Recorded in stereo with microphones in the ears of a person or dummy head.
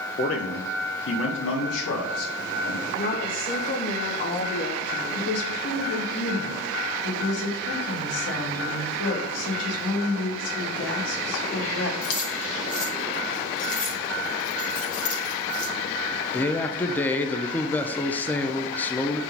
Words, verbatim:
Accordingly, he went among the shrubs. Not a single man all the way. It is purely beautiful. It was a trickling sound in the throat, such as one makes when gasps for breath. Day after day, the little vessel sailed slowly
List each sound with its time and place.
0.2 s a man speaking: 35° left (ahead or behind), 0.7 m; by 2.8 s 80° left, 1.8 m
3.0 s a woman speaking: 45° left (ahead or behind), 1.0 m
5.1 s a woman speaking: 75° left (ahead or behind), 2 m
12.0 s keys jangling: 45° left (ahead or behind), 1.2 m
16.3 s a man speaking: 10° left (ahead or behind), 0.6 m